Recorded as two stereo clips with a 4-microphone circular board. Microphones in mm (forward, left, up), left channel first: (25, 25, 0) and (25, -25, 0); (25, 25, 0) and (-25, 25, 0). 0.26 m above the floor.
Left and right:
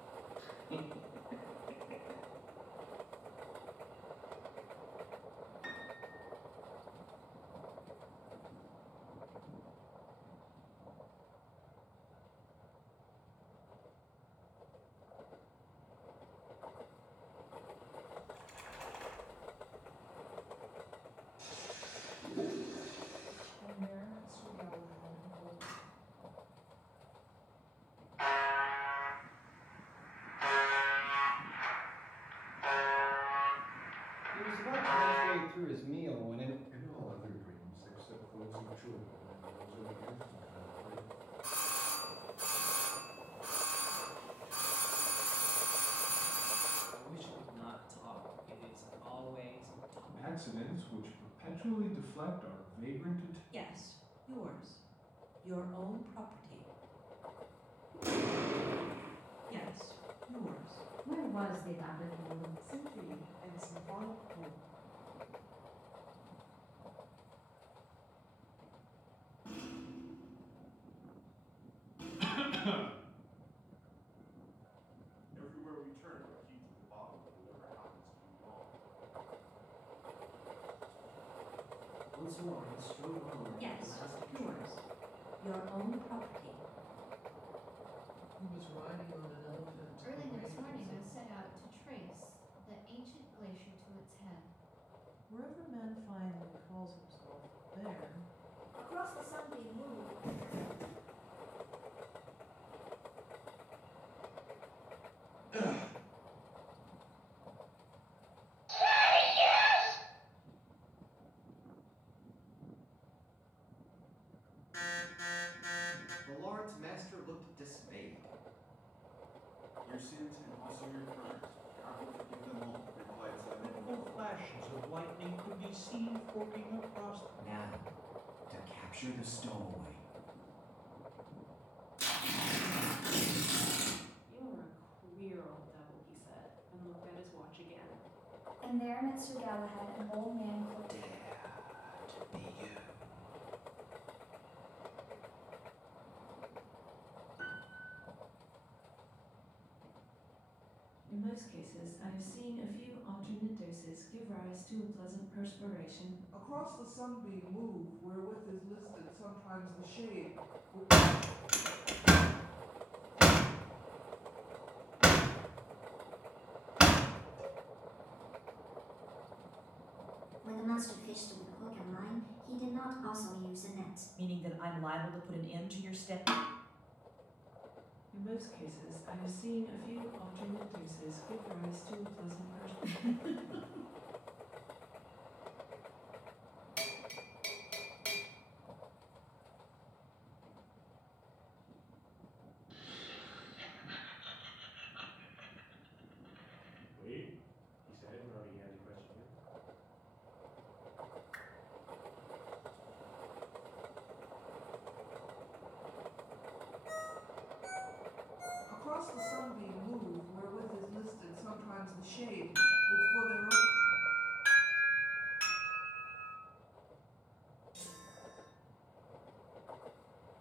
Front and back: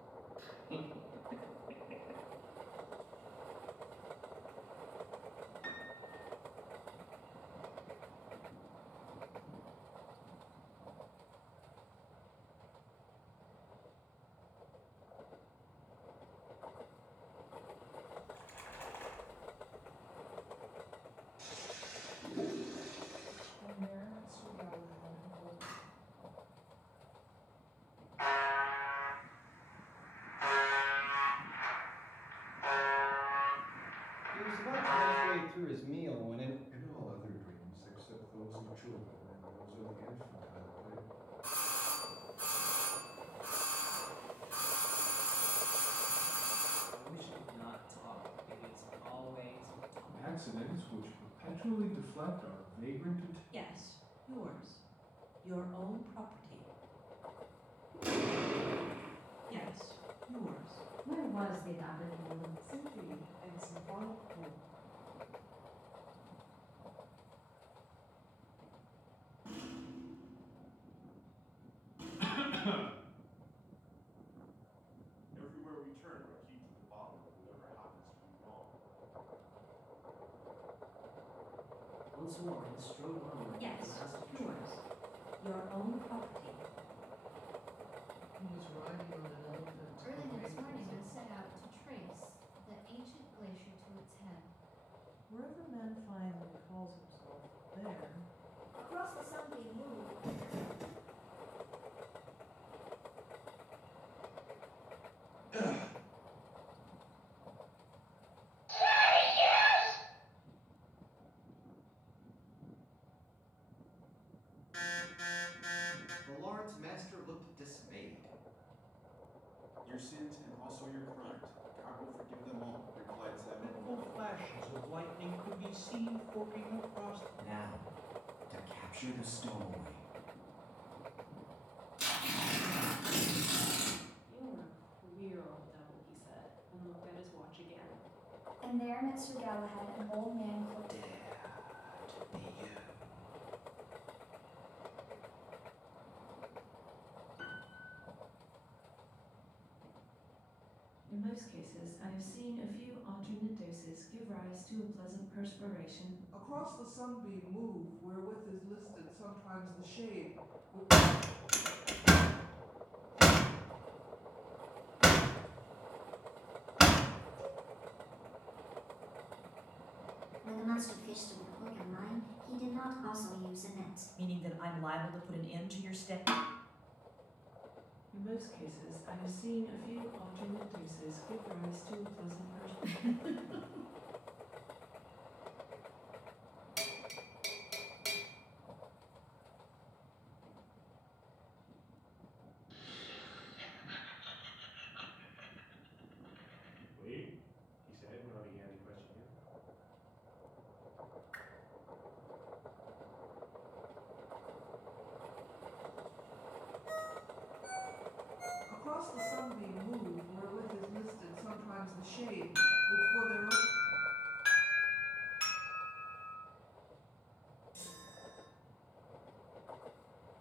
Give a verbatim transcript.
Through his meal when it and all other dreams except those of children and those of the infantile type. We should not talk. It is always talking. Accidents which perpetually deflect our vagrant attention. Yes, yours. Your own property. Yes, yours. Where was the Babylon? Simply and symbolical. Everywhere we turn, we keep to the bottom of whatever happens to be wrong. Once more, he strode on. Yes, yours. Your own property. He was riding on an elephant. Early next morning, I set out to trace the ancient glacier to its head. Wherever man finally calls himself, there. Across the Sunday moon. The Lord's master looked dismayed. Your sins and also your crimes, God will forgive them all, replied Simon. Little flashes of lightning could be seen forking across the... Now, to capture the stowaway. You're a queer old devil, he said, and looked at his watch again. And there met Sir Galahad, an old man called... Dare to be you. In most cases, I have seen a few alternate doses give rise to a pleasant perspiration. Across the sunbeam move, wherewith is listed sometimes the shade. When the master fished with a hook and line, he did not also use a net. Meaning that I'm liable to put an end to your step? In most cases, I have seen a few alternate doses give rise to a pleasant perspiration. Wait, he said when he had a question here. Across the sunbeam move, wherewith is listed sometimes the shade, which for their own...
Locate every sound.
0.4 s laughter: 130° left, 2.5 m
5.6 s a piano: 5° right, 1.5 m
18.2 s a splash: 5° left, 1.2 m
21.4 s a toilet flushing: 95° left, 2.5 m
23.6 s a woman speaking: 115° left, 1.4 m
25.6 s a camera shutter: 140° left, 2.5 m
28.2 s a buzzer: 30° left, 1.8 m
34.3 s a man speaking: 130° right, 1.3 m
36.7 s a man speaking: 75° left, 2.5 m
41.4 s a doorbell: 45° left, 2 m
46.9 s a man speaking: 10° left, 1.3 m
50.2 s a man speaking: 140° left, 2.5 m
53.5 s a woman speaking: straight behind, 1.3 m
57.9 s an explosion: 125° right, 0.5 m
59.5 s a woman speaking: 80° left, 1.9 m
61.0 s a woman speaking: 110° left, 1.3 m
62.6 s a woman speaking: 165° left, 1.3 m
69.5 s a rattle: 140° left, 0.7 m
72.2 s a cough: 10° left, 1.4 m
75.3 s a man speaking: 115° left, 1.9 m
82.1 s a man speaking: 80° left, 1.5 m
83.6 s a woman speaking: 55° left, 1.9 m
88.4 s a woman speaking: 125° left, 3 m
90.0 s a woman speaking: 130° left, 0.9 m
95.3 s a woman speaking: 15° left, 1.7 m
98.8 s a woman speaking: 115° left, 2 m
100.2 s crumpling: 100° left, 0.8 m
105.5 s a gasp: 55° left, 1.4 m
108.7 s a scream: 20° left, 1.4 m
114.7 s an alarm: 80° left, 2 m
116.2 s a man speaking: 130° left, 3 m
119.8 s a man speaking: 105° left, 1.5 m
123.6 s a man speaking: 145° right, 1.0 m
127.4 s a man speaking: 145° left, 2 m
132.0 s tearing paper: 105° left, 2 m
134.3 s a woman speaking: 100° left, 1.9 m
138.6 s a woman speaking: 70° left, 1.6 m
140.9 s whispering: 135° left, 1.1 m
147.4 s a piano: 75° left, 1.9 m
151.1 s a woman speaking: 120° left, 1.6 m
156.3 s a woman speaking: 100° left, 1.2 m
160.9 s a door slam: 115° right, 0.6 m
167.4 s a cowbell: 90° left, 2 m
170.4 s a woman speaking: 115° left, 3 m
174.2 s a man speaking: 95° right, 0.9 m
176.3 s a snare drum: 150° right, 0.6 m
178.1 s a woman speaking: 125° left, 3 m
182.8 s a giggle: 120° left, 2.5 m
186.8 s a bell: 90° left, 0.7 m
192.7 s laughter: 50° right, 0.9 m
197.0 s a man speaking: 125° left, 2 m
201.3 s a whoosh: straight ahead, 0.6 m
206.9 s a ringtone: 70° left, 2 m
208.7 s a woman speaking: 130° left, 2.5 m
212.6 s an alarm: 115° left, 3 m
217.7 s a chime: 30° left, 1.6 m